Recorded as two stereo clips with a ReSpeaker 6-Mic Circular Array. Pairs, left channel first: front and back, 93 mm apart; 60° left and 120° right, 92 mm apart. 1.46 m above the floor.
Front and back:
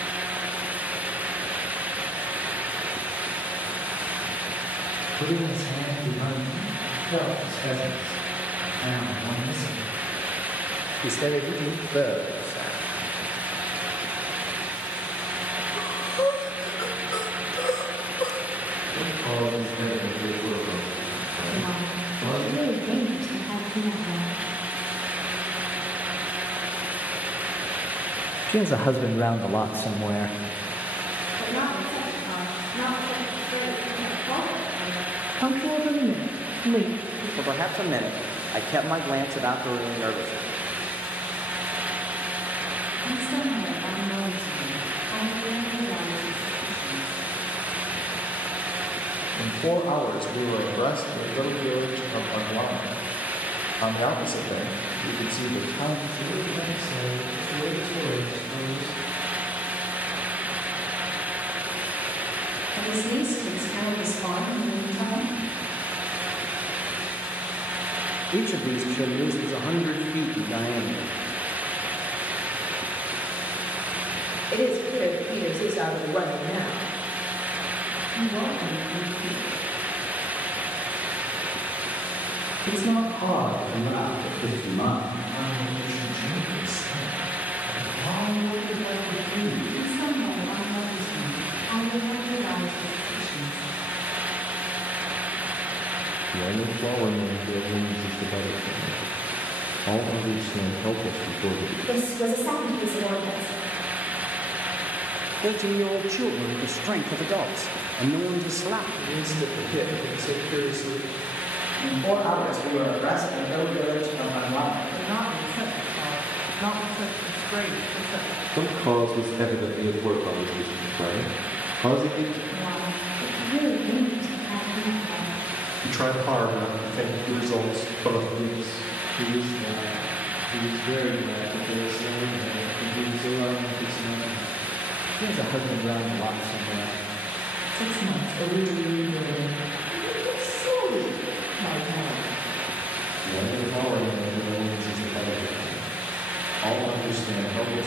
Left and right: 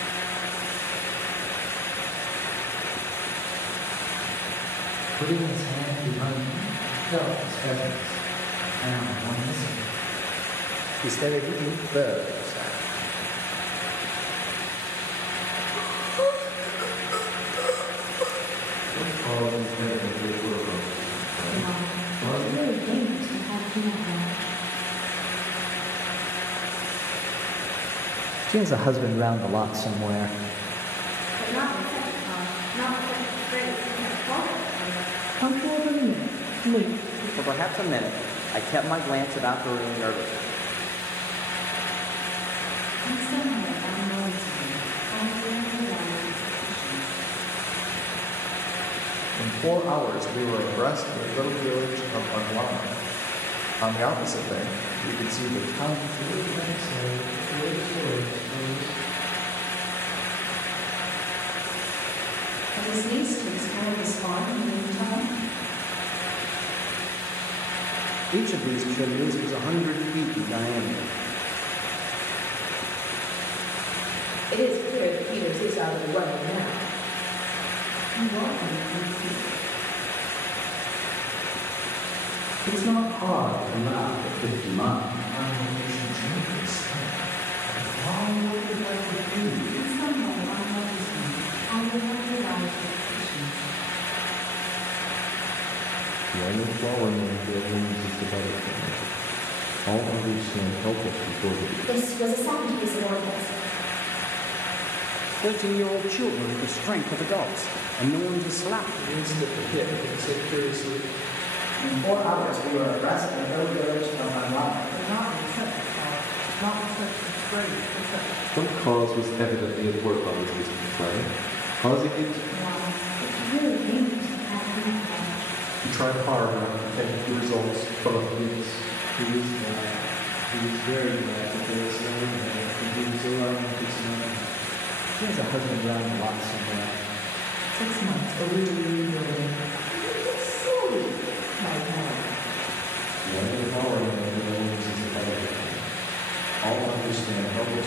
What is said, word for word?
Putting his hand behind him felt his feathers. Now one missing. Instead of eating birds. She has a husband round the lot somewhere. But not with such a car, not with such a great For perhaps a minute, I kept my glance about the room nervously. In four hours, we were abreast of the little village of Anguana. On the opposite bank, you could see the town. At least it's kind of a spot in the meantime. Each of these chimneys is a hundred feet in diameter. It is clear Peters is out of the way now. It's not hard to come out at fifty miles. Why would you like to do? In some way, I love this one. I will recognize the positions. The only flaw in their buildings is the butterfly. All others stand helpless before them. This was a second piece of evidence. Thirteen-year-old children with the strength of adults, and no one to slap. The instant the hit, they said curiously. In four hours, we were abreast of the little village of Anguana. Not in such a car, not in such a great. Some cause was evidently at work on this distance, right? How's it? Wow, it's really dangerous to have him. He tried hard on getting the results both weeks. He was, uh, he was very glad that they were saying that he was around this morning. She has a husband around a lot somewhere. Six months, a really, really, really. You're silly. My God. The only following of the buildings is the better. All understand helpless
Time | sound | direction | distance
5.2 | a man speaking | 20° right | 1.0 m
11.0 | a man speaking | 65° right | 0.7 m
15.8 | breathing | 20° left | 0.6 m
18.9 | a man speaking | 40° left | 3.5 m
21.5 | a woman speaking | 85° right | 1.0 m
28.5 | a man speaking | 70° right | 0.6 m
31.4 | a woman speaking | 5° right | 2 m
35.4 | a woman speaking | 110° right | 0.6 m
37.4 | a man speaking | 120° left | 0.7 m
43.0 | a woman speaking | 65° left | 1.5 m
49.4 | a man speaking | 5° left | 0.8 m
56.1 | a man speaking | 80° left | 3 m
62.8 | a woman speaking | 60° left | 2 m
68.3 | a man speaking | 65° right | 0.8 m
74.5 | a woman speaking | 70° left | 1.3 m
78.1 | a woman speaking | 65° left | 3.5 m
82.7 | a man speaking | 20° right | 2.0 m
85.1 | a man speaking | 10° left | 2.5 m
89.7 | a woman speaking | 35° left | 3.5 m
96.3 | a man speaking | 35° left | 0.6 m
101.9 | a woman speaking | 75° left | 2.5 m
105.4 | a man speaking | 120° left | 0.6 m
109.0 | a man speaking | 125° right | 1.5 m
111.8 | a man speaking | 55° left | 1.8 m
114.9 | a woman speaking | 110° right | 1.0 m
118.6 | a man speaking | 110° left | 0.7 m
122.5 | a woman speaking | 55° left | 1.8 m
125.8 | a man speaking | 90° right | 1.7 m
128.3 | a man speaking | 40° left | 1.1 m
135.2 | a man speaking | 70° right | 0.9 m
137.8 | a woman speaking | 35° right | 1.8 m
139.9 | a woman speaking | 125° right | 2 m
143.2 | a man speaking | 55° left | 2.5 m